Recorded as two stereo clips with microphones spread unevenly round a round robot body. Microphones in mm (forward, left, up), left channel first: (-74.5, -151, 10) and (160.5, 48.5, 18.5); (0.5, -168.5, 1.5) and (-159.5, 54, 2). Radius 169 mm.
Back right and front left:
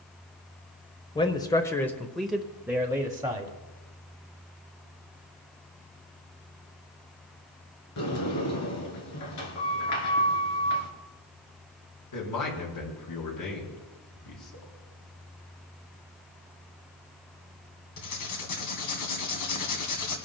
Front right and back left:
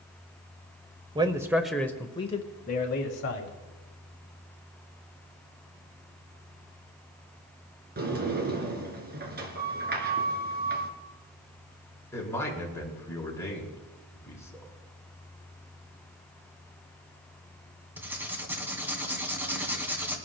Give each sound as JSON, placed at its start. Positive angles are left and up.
{"t": 1.1, "sound": "a man speaking", "azimuth_deg": 175, "distance_m": 0.9}
{"t": 8.0, "sound": "a sliding door", "azimuth_deg": 180, "distance_m": 2.0}
{"t": 12.1, "sound": "a man speaking", "azimuth_deg": -135, "distance_m": 4.5}
{"t": 18.0, "sound": "writing", "azimuth_deg": -155, "distance_m": 2.5}